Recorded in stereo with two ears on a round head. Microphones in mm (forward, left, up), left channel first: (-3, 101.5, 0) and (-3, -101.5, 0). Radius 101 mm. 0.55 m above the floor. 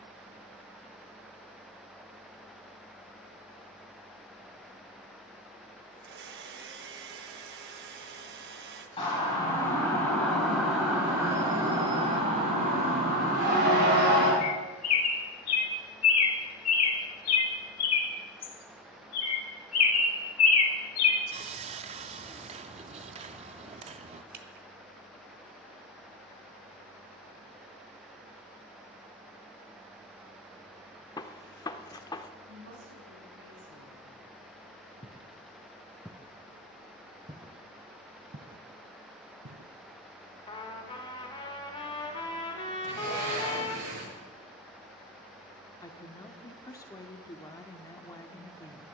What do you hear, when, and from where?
6.0 s a blender: 50° right (ahead or behind), 1.0 m
9.0 s a siren: 25° left (ahead or behind), 5 m; by 14.3 s 55° right (ahead or behind), 6 m
14.4 s a bird: 75° left (ahead or behind), 1.8 m
21.3 s sawing: 30° right (ahead or behind), 0.5 m
24.3 s dripping: 45° right (ahead or behind), 1.2 m
31.2 s a gunshot: 15° left (ahead or behind), 0.7 m
32.5 s a woman speaking: 55° right (ahead or behind), 3.5 m
35.0 s footsteps: 20° left (ahead or behind), 1.9 m; by 39.7 s 65° right (ahead or behind), 1.6 m
40.5 s a trumpet: 25° left (ahead or behind), 2.0 m
42.8 s a sliding door: 80° right, 9.5 m
45.8 s a woman speaking: 15° left (ahead or behind), 1.2 m